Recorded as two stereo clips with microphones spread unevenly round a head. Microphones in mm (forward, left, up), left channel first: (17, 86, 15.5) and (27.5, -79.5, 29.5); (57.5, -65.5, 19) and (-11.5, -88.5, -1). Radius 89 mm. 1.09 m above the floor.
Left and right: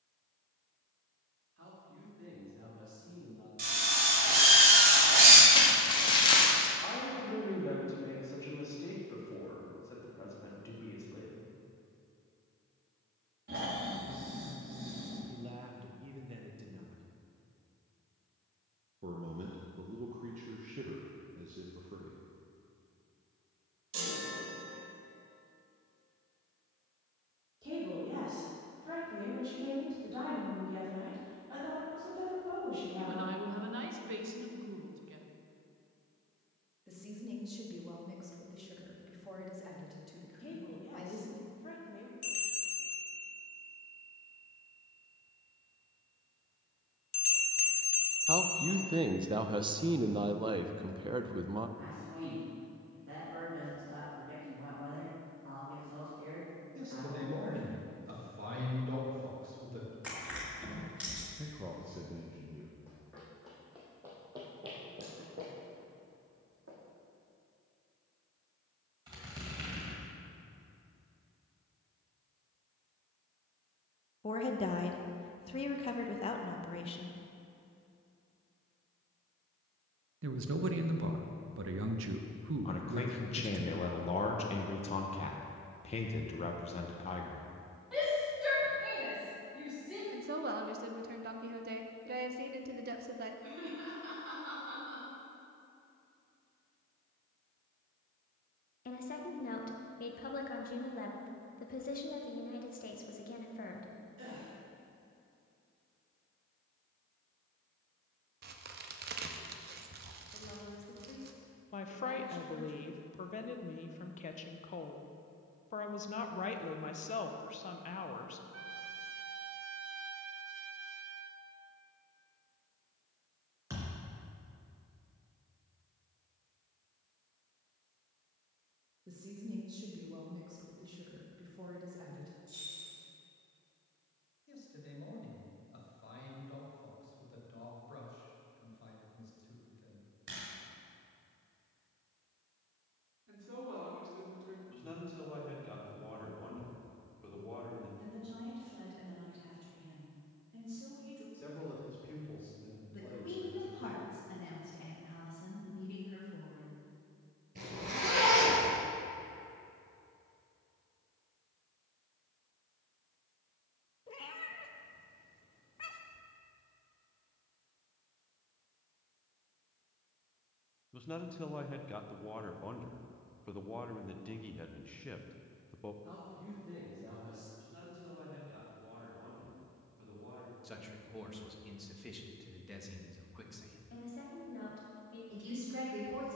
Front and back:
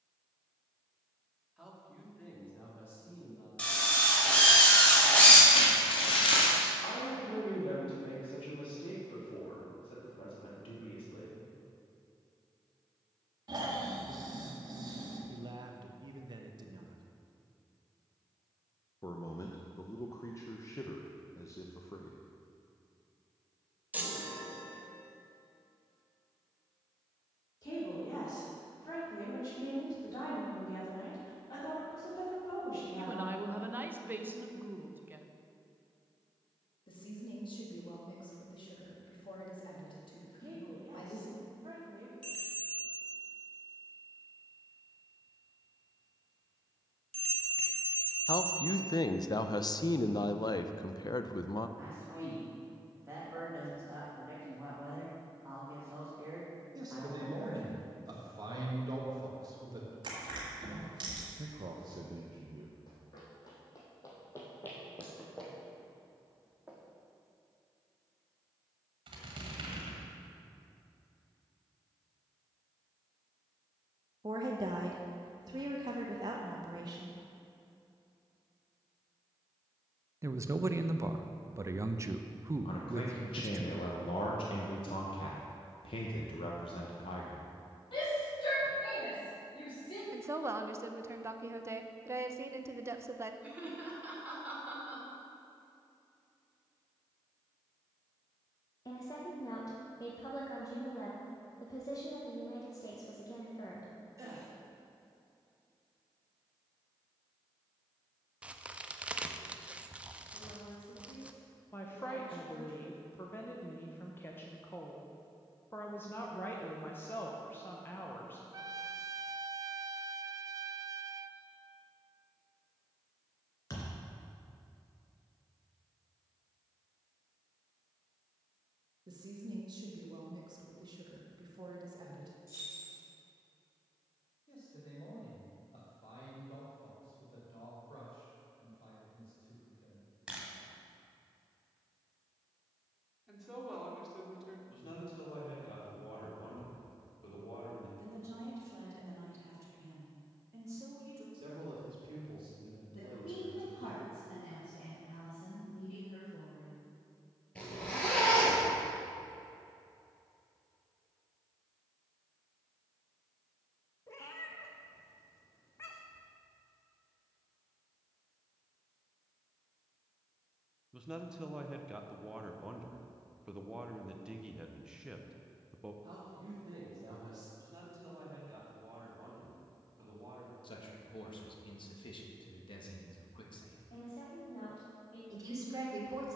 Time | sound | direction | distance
1.6 | a man speaking | 80° right | 2.5 m
3.6 | a drill | 50° right | 2.5 m
5.5 | crumpling | 30° left | 1.4 m
6.8 | a woman speaking | 20° left | 2.5 m
13.5 | snoring | 130° right | 1.7 m
15.3 | a man speaking | 150° right | 0.9 m
19.0 | a man speaking | 40° right | 0.7 m
23.9 | a chime | 95° right | 1.4 m
27.6 | a woman speaking | 20° right | 3 m
33.0 | a woman speaking | 100° right | 1.0 m
36.9 | a woman speaking | 5° left | 2 m
40.4 | a woman speaking | 150° left | 1.0 m
42.2 | a bell | 70° left | 1.2 m
48.3 | a man speaking | 25° right | 0.5 m
51.8 | a man speaking | 105° right | 2 m
56.8 | a man speaking | 135° right | 1.5 m
60.0 | crushing | 170° right | 1.7 m
61.4 | a man speaking | 170° right | 0.7 m
62.9 | running footsteps | 15° left | 3.5 m
69.1 | a squeak | 150° right | 1.7 m
74.2 | a woman speaking | 150° left | 0.7 m
80.2 | a man speaking | 110° right | 0.6 m
82.7 | a man speaking | 45° left | 0.8 m
87.9 | a shout | straight ahead | 2.5 m
90.1 | a woman speaking | 120° right | 0.7 m
93.4 | laughter | 90° right | 3 m
98.8 | a woman speaking | 85° left | 1.1 m
104.2 | a gasp | 115° right | 2.5 m
108.4 | a crack | 75° right | 0.6 m
110.3 | a woman speaking | 40° left | 1.8 m
111.7 | a woman speaking | 95° left | 0.7 m
118.5 | a trumpet | 115° right | 0.5 m
123.7 | a thud | 15° right | 3 m
129.1 | a woman speaking | 155° right | 1.5 m
132.5 | keys jangling | 20° right | 3 m
134.5 | a man speaking | 65° left | 2 m
140.3 | a camera shutter | 75° right | 1.9 m
143.3 | a woman speaking | 75° right | 2.5 m
144.7 | a man speaking | 10° left | 2.5 m
148.0 | a woman speaking | 115° right | 2.5 m
151.3 | a man speaking | 175° left | 1.7 m
152.9 | a woman speaking | 55° left | 1.4 m
157.6 | a zipper | 50° right | 3.5 m
164.1 | a cat meowing | 35° left | 0.6 m
170.9 | a man speaking | 160° left | 0.5 m
176.0 | a man speaking | 160° right | 1.4 m
177.6 | a man speaking | 115° right | 3 m
180.6 | a man speaking | 5° left | 1.3 m
183.9 | a woman speaking | 55° left | 2 m
185.3 | a woman speaking | 120° right | 3 m